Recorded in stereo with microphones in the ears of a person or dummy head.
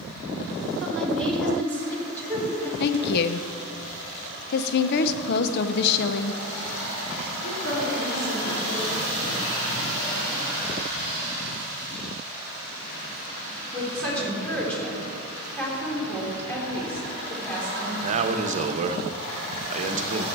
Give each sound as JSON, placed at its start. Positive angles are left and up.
{"t": 0.8, "sound": "a woman speaking", "side_deg": 0, "distance_m": 2.5}
{"t": 2.8, "sound": "a woman speaking", "side_deg": 65, "distance_m": 0.6}
{"t": 7.3, "sound": "a woman speaking", "side_deg": 80, "distance_m": 3.0}
{"t": 13.7, "sound": "a woman speaking", "side_deg": 10, "distance_m": 4.0}
{"t": 18.0, "sound": "a man speaking", "side_deg": -40, "distance_m": 0.8}